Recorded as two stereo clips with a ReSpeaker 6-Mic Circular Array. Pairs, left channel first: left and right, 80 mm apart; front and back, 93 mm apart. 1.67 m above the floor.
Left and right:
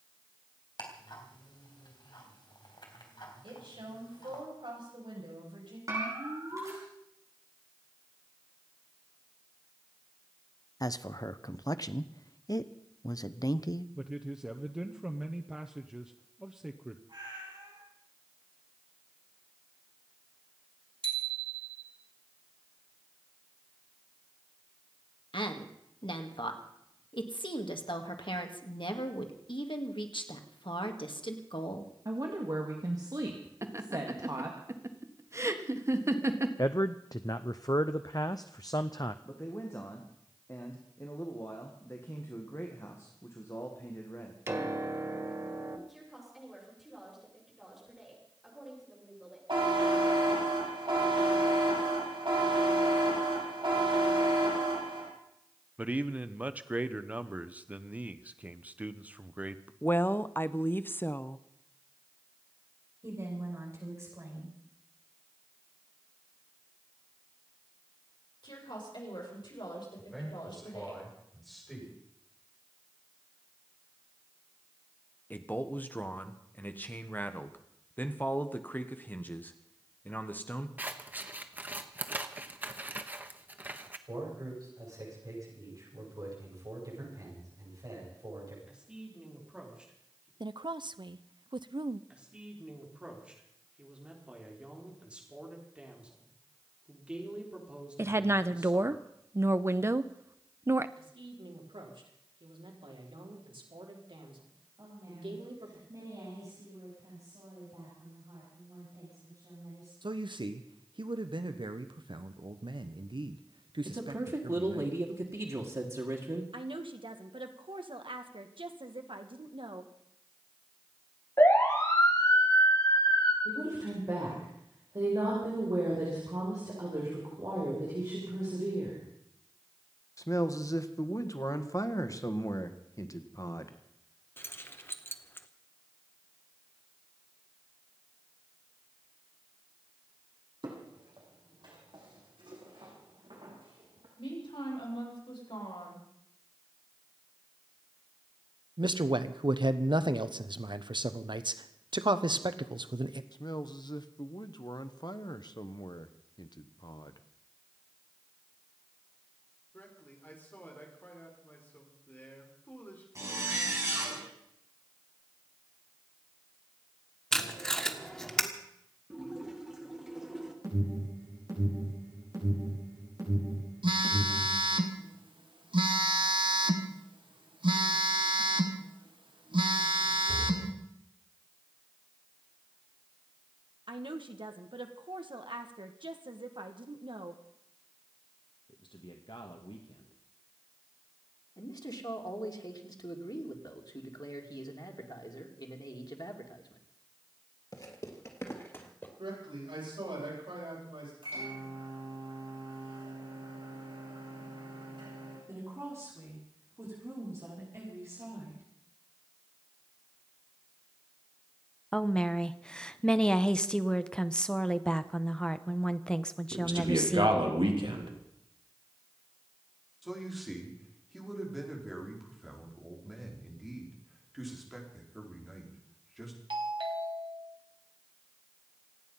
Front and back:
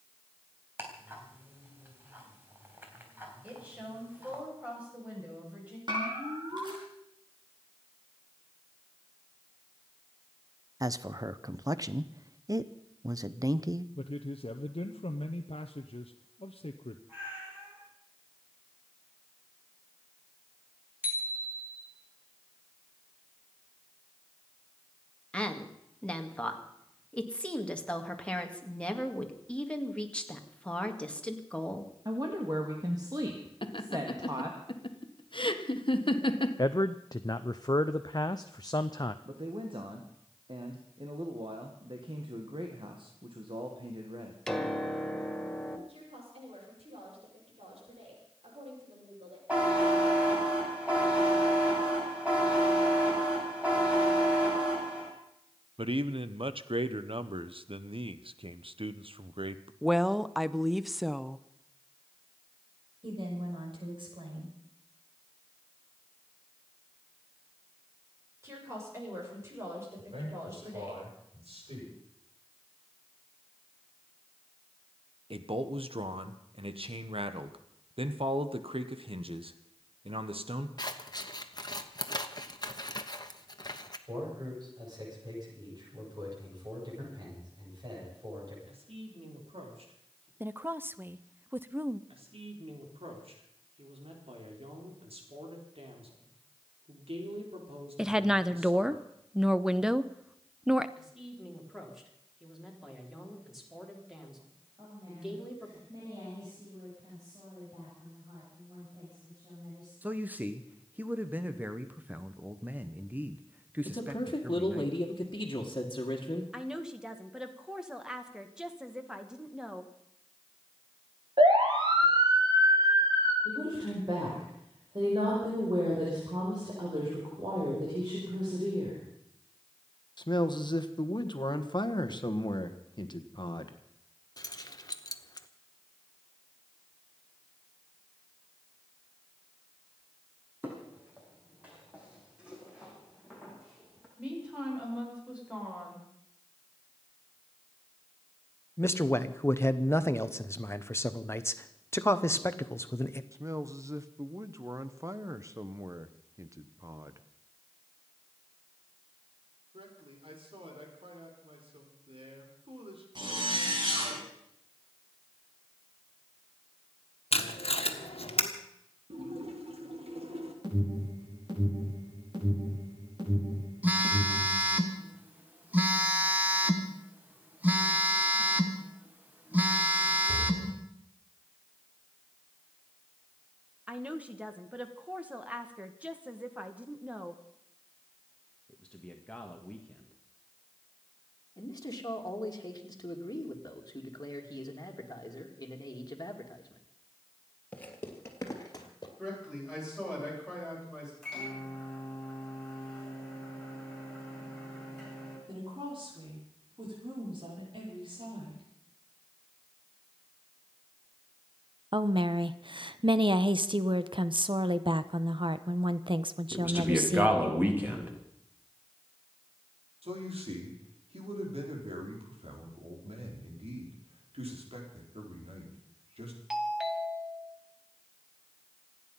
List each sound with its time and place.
0.8 s ticking: 115° left, 3.5 m
3.4 s a woman speaking: 105° right, 7 m
5.9 s a bell: 140° right, 6.5 m
10.8 s a man speaking: 130° left, 0.7 m
13.9 s a man speaking: 10° right, 0.8 m
17.1 s a cat meowing: 115° right, 9 m
21.0 s a bicycle bell: 110° right, 2.5 m
25.3 s a woman speaking: 80° left, 2.0 m
32.0 s a woman speaking: 130° right, 1.9 m
33.6 s laughter: 35° right, 1.5 m
36.6 s a man speaking: 45° left, 0.6 m
39.2 s a man speaking: 145° left, 1.7 m
44.5 s a piano: 80° right, 1.5 m
45.9 s a woman speaking: straight behind, 6.5 m
49.5 s a buzzer: 105° right, 5.5 m
55.8 s a man speaking: 160° right, 0.8 m
59.8 s a woman speaking: 95° left, 0.6 m
63.0 s a woman speaking: 145° right, 6 m
68.4 s a woman speaking: 115° left, 7 m
70.0 s a man speaking: 175° left, 7 m
75.3 s a man speaking: 160° left, 1.4 m
80.8 s scissors: 30° right, 1.1 m
84.1 s a man speaking: 135° right, 8.5 m
88.7 s a man speaking: 170° right, 4.5 m
90.4 s a woman speaking: 110° right, 0.7 m
92.1 s a man speaking: 170° right, 4 m
98.0 s a woman speaking: 105° right, 0.7 m
101.0 s a man speaking: 95° right, 4 m
104.8 s a woman speaking: 130° right, 9 m
110.0 s a man speaking: 110° right, 1.0 m
113.8 s a man speaking: 45° right, 2.0 m
116.5 s a woman speaking: 100° right, 1.8 m
121.4 s a siren: 150° left, 3.5 m; by 123.3 s 125° left, 5 m
123.5 s a woman speaking: 135° right, 5.5 m
130.2 s a man speaking: 40° left, 1.4 m
134.4 s keys jangling: 35° left, 0.9 m
140.6 s footsteps: 110° right, 4.5 m; by 144.1 s 95° right, 6 m
144.2 s a woman speaking: 100° left, 7 m
148.8 s a man speaking: 65° right, 1.0 m
153.3 s a man speaking: 120° left, 1.1 m
159.7 s a man speaking: 155° left, 4.5 m
163.2 s a zipper: 145° right, 6.5 m
167.3 s tape being pulled: 5° left, 1.6 m
169.1 s a splash: 175° right, 2 m
170.6 s an alarm: 140° right, 5.5 m
173.8 s a phone buzzing: 110° right, 1.7 m
180.3 s a splash: 105° left, 6 m
183.9 s a woman speaking: 105° right, 1.5 m
188.7 s a man speaking: 80° left, 1.6 m
191.6 s a man speaking: 50° left, 2.5 m
197.7 s footsteps: 70° left, 2.5 m; by 199.1 s 25° left, 2.5 m
199.2 s a man speaking: 95° right, 9.5 m
201.2 s a microwave: 90° right, 9.5 m
205.5 s a woman speaking: 150° right, 5.5 m
211.9 s a woman speaking: 165° left, 0.9 m
216.5 s a man speaking: 110° right, 3 m
220.0 s a man speaking: straight behind, 4.5 m
226.5 s a doorbell: 95° right, 1.8 m